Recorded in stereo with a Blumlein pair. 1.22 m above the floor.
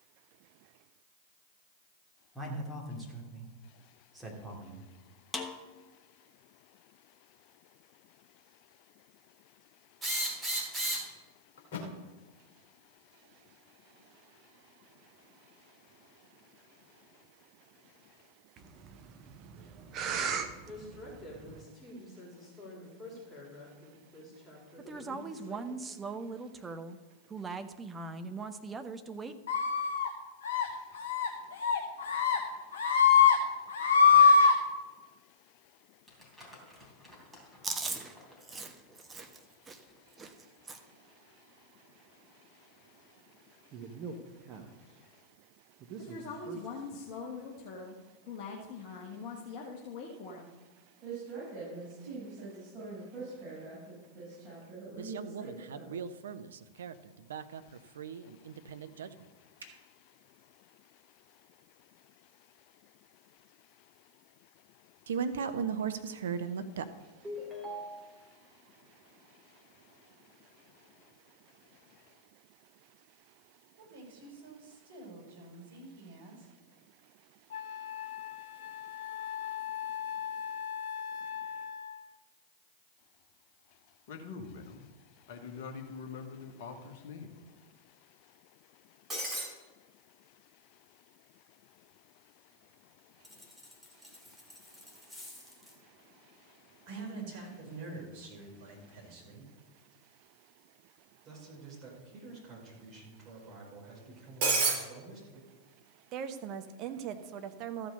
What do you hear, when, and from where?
2.4 s a man speaking: 10° right, 3 m
5.3 s a snare drum: 10° left, 1.0 m
10.0 s a drill: 15° right, 3.5 m
11.6 s a thud: 50° left, 2.5 m
18.6 s breathing: 35° right, 0.8 m
20.7 s a woman speaking: 10° left, 3.5 m
24.8 s a woman speaking: 15° right, 0.8 m
29.5 s a scream: 65° left, 1.0 m
36.1 s crumpling: straight ahead, 3 m
37.6 s chewing: 15° right, 0.9 m
43.7 s a man speaking: 35° right, 1.1 m
46.0 s a woman speaking: 40° left, 1.4 m
51.0 s a woman speaking: 30° right, 6.5 m
55.0 s a man speaking: 65° right, 0.6 m
59.6 s a finger snap: 70° right, 1.6 m
65.1 s a woman speaking: 60° right, 0.6 m
67.2 s a ringtone: 10° right, 2.5 m
73.8 s a woman speaking: 55° right, 5 m
77.5 s a flute: 60° left, 0.5 m
84.1 s a man speaking: 50° left, 1.6 m
89.1 s breaking glass: 10° right, 5 m
93.2 s a dropped coin: straight ahead, 2 m
96.9 s a man speaking: 45° right, 4.5 m
101.2 s a man speaking: 25° right, 5 m
104.4 s breaking glass: 45° right, 5 m
106.1 s a woman speaking: 40° right, 0.9 m